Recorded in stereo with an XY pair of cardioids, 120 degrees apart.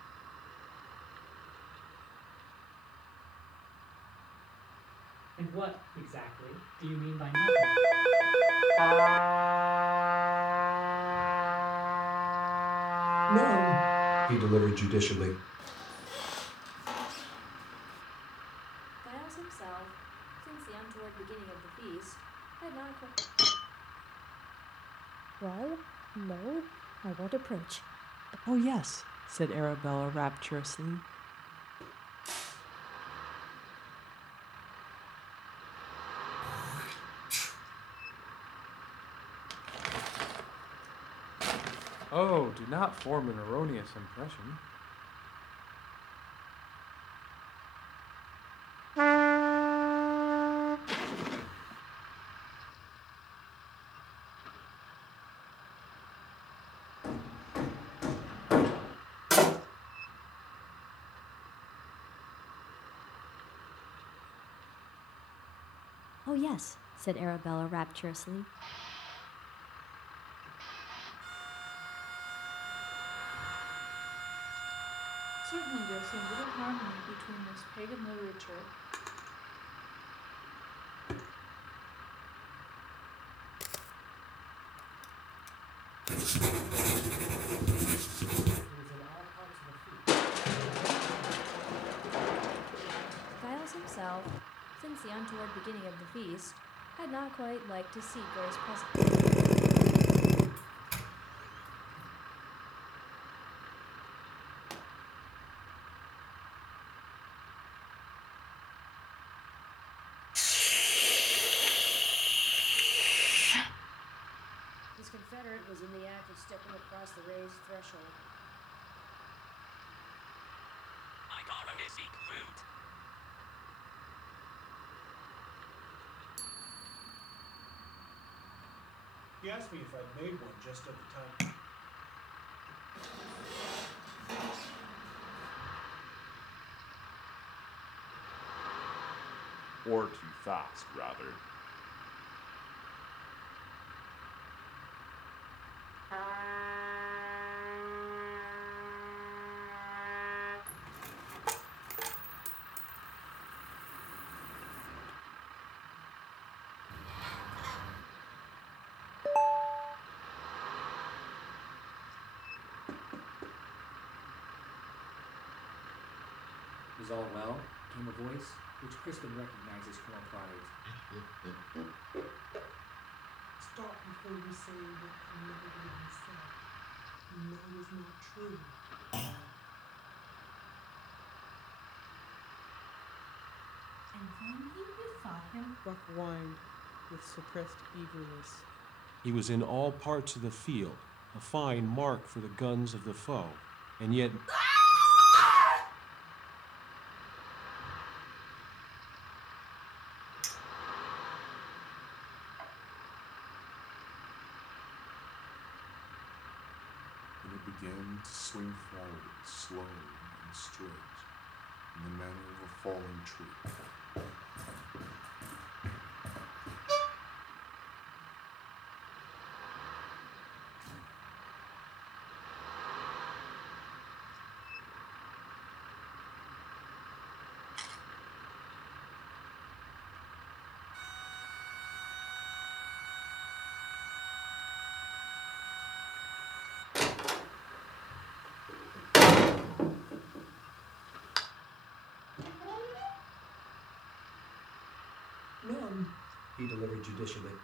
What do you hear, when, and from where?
5.4 s a man speaking: 60° right, 4 m; by 7.8 s 50° right, 5.5 m
7.3 s a phone ringing: 20° right, 0.9 m
8.8 s a trumpet: 20° left, 2.5 m
13.3 s a man speaking: 5° left, 5 m
15.6 s a squeak: 35° left, 1.4 m
19.0 s a woman speaking: straight ahead, 4 m
23.2 s cutlery clinking: 35° left, 0.5 m
25.4 s a woman speaking: 15° right, 0.7 m
28.5 s a woman speaking: 10° right, 0.6 m
31.8 s a crack: 25° right, 1.5 m
36.4 s throat clearing: 5° left, 6.5 m
39.5 s crumpling: 55° right, 1.1 m
42.1 s a man speaking: 55° left, 1.1 m
49.0 s a trumpet: 40° right, 1.0 m
50.9 s a zipper: 15° left, 0.9 m
57.0 s hammering: 45° left, 2 m
59.3 s a door slam: 5° left, 4 m
66.3 s a woman speaking: 55° left, 0.5 m
68.5 s dishes clattering: 45° right, 5.5 m
71.2 s a violin: 55° right, 1.4 m
75.4 s a woman speaking: straight ahead, 3 m
78.9 s a drawer: 15° left, 2 m
83.6 s a camera shutter: 35° left, 0.9 m
86.1 s writing: 35° right, 4 m
88.7 s a man speaking: 30° right, 5 m
90.1 s crushing: 70° left, 0.5 m
93.4 s a woman speaking: 25° left, 1.3 m
99.0 s a drill: 10° left, 0.9 m
100.6 s a doorbell: 45° right, 6.5 m
104.7 s a pop: 25° right, 2.5 m
110.3 s a hiss: 20° left, 0.8 m
115.0 s a woman speaking: 60° right, 2 m
121.3 s whispering: 50° left, 0.6 m
126.4 s a chime: 35° right, 1.5 m
129.4 s a man speaking: 40° right, 5.5 m
131.4 s tapping: 15° right, 2 m
132.9 s a squeak: 35° right, 5.5 m
139.8 s a man speaking: 40° left, 1.3 m
146.1 s a trumpet: 30° right, 4.5 m
150.7 s a dropped coin: 25° right, 1.6 m
156.9 s a bird: 40° right, 2.5 m
159.2 s a ringtone: 10° left, 0.8 m
162.9 s knocking: 40° right, 2.5 m
167.0 s a man speaking: 10° left, 3 m
170.8 s laughter: 15° right, 3.5 m
173.6 s a woman speaking: 45° right, 4 m
179.1 s a clunk: 40° left, 3 m
184.1 s a woman speaking: 50° right, 6 m
185.8 s a woman speaking: 55° left, 1.0 m
189.2 s a man speaking: 45° right, 0.8 m
194.5 s a scream: 15° right, 5.5 m
200.4 s a clink: 50° right, 5.5 m
207.4 s a man speaking: 25° left, 2.5 m
213.6 s footsteps: 5° left, 4.5 m
216.9 s a violin: 30° right, 3.5 m
220.8 s a camera shutter: 50° right, 6 m
227.8 s a camera shutter: 25° right, 4.5 m
230.9 s a violin: 65° right, 1.0 m
236.9 s a door slam: 5° right, 2.5 m
242.4 s a squeak: 45° right, 4 m
245.6 s a man speaking: 35° right, 4.5 m